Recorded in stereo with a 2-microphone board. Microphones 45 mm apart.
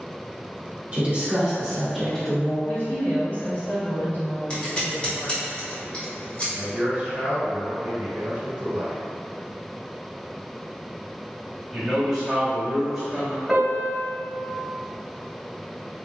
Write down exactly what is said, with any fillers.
to discuss the subject of the war. With emails have several entomological parts. My dearest child, your body begins with the light. You notice how the rivers come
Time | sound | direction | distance
0.9 | a woman speaking | 30° right (ahead or behind) | 1.3 m
2.6 | a woman speaking | 40° left (ahead or behind) | 1.4 m
4.5 | scissors | 25° left (ahead or behind) | 1.2 m
6.5 | a man speaking | 35° right (ahead or behind) | 1.0 m
11.7 | a man speaking | 5° right (ahead or behind) | 1.0 m
13.5 | a piano | 10° right (ahead or behind) | 1.6 m